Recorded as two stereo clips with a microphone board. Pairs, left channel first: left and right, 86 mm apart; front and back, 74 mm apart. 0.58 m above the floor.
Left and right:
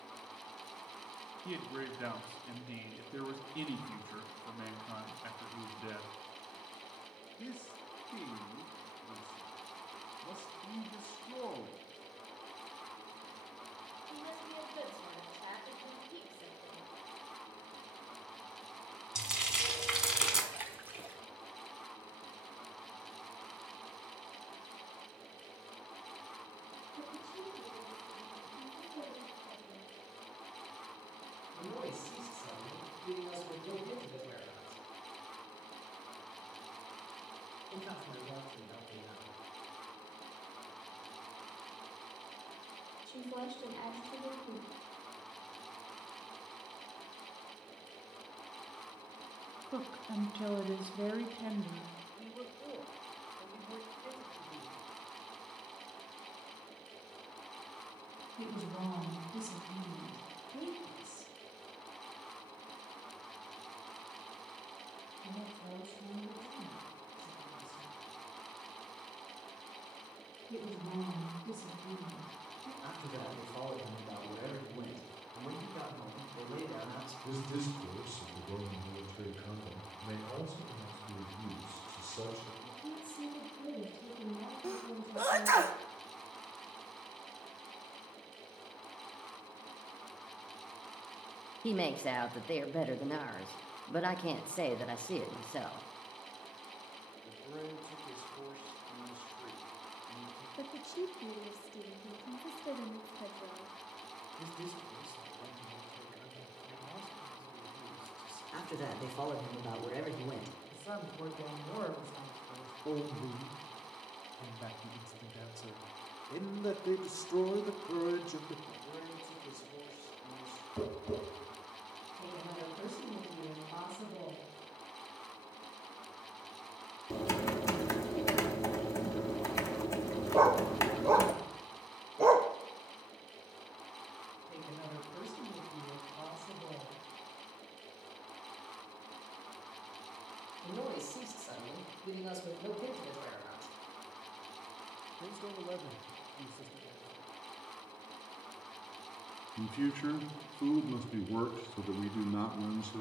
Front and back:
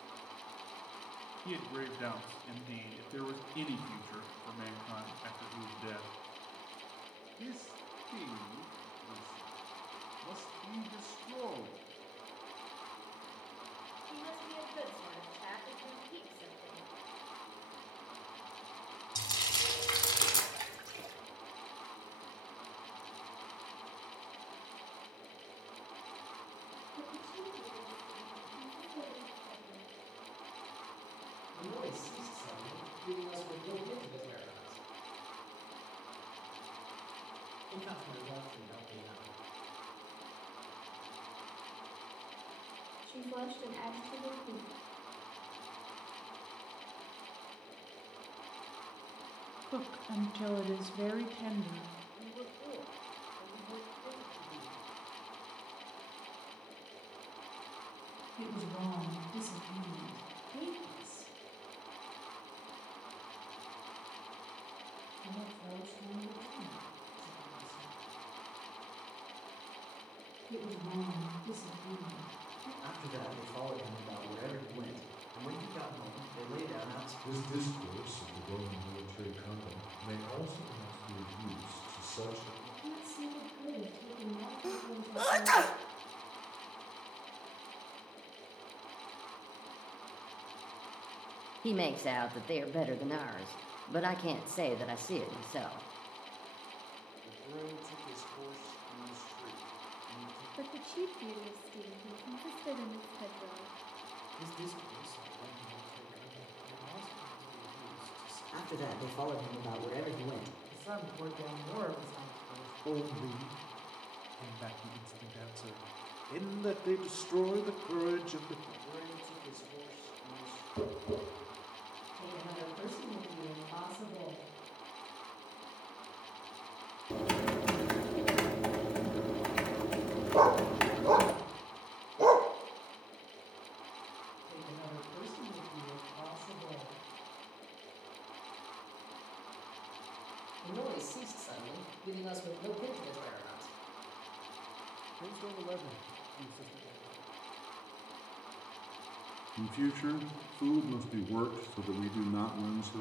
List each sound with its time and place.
1.4 s a man speaking: 45° right, 0.8 m
7.4 s a man speaking: 130° left, 0.8 m
14.1 s a woman speaking: 70° right, 1.6 m
19.1 s frying: 5° right, 1.4 m
20.5 s a splash: 150° right, 0.9 m
26.9 s a woman speaking: 130° right, 4.5 m
31.5 s a man speaking: 30° right, 5 m
37.7 s a man speaking: 140° right, 2 m
43.0 s a woman speaking: 115° right, 2.5 m
49.7 s a woman speaking: 120° right, 0.7 m
52.1 s a woman speaking: 10° right, 1.8 m
58.4 s a woman speaking: 60° right, 3 m
65.2 s a woman speaking: 110° right, 2.5 m
70.5 s a woman speaking: 55° right, 5 m
72.8 s a man speaking: 130° right, 3 m
77.2 s a man speaking: 50° right, 1.6 m
82.6 s a woman speaking: 100° right, 4.5 m
84.6 s a sneeze: 80° right, 0.6 m
91.6 s a woman speaking: 40° left, 0.6 m
97.2 s a man speaking: 155° right, 1.2 m
100.6 s a woman speaking: 115° left, 0.8 m
104.4 s a man speaking: 165° right, 1.4 m
108.5 s a man speaking: straight ahead, 1.4 m
110.7 s a woman speaking: 145° left, 1.7 m
112.8 s a man speaking: 75° left, 0.8 m
118.7 s a man speaking: 50° left, 1.3 m
120.8 s tapping: 20° right, 4 m
122.2 s a woman speaking: 65° right, 4 m
127.1 s typing on a keyboard: 70° left, 0.7 m
130.3 s a dog barking: 150° right, 0.8 m
134.5 s a woman speaking: 5° right, 1.9 m
140.6 s a man speaking: 45° right, 2.5 m
145.2 s a man speaking: 130° right, 0.8 m
149.6 s a man speaking: 20° left, 0.7 m